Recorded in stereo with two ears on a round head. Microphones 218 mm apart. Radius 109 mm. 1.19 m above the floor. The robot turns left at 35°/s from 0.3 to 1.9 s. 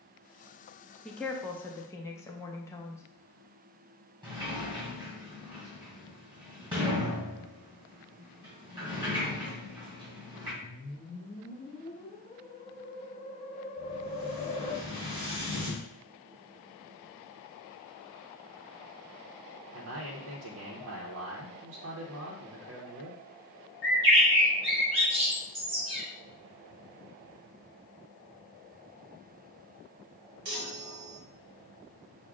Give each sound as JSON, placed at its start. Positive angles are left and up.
{"t": 1.1, "sound": "a woman speaking", "side_deg": 5, "distance_m": 0.6}
{"t": 4.2, "sound": "a sliding door", "side_deg": -20, "distance_m": 2.0}
{"t": 10.6, "sound": "a whoosh", "side_deg": 25, "distance_m": 0.5}
{"t": 13.8, "sound": "an explosion", "side_deg": -20, "distance_m": 1.7}
{"t": 19.7, "sound": "a man speaking", "side_deg": -60, "distance_m": 0.7}
{"t": 23.8, "sound": "a bird", "side_deg": -25, "distance_m": 2.0}
{"t": 30.4, "sound": "a chime", "side_deg": -50, "distance_m": 1.2}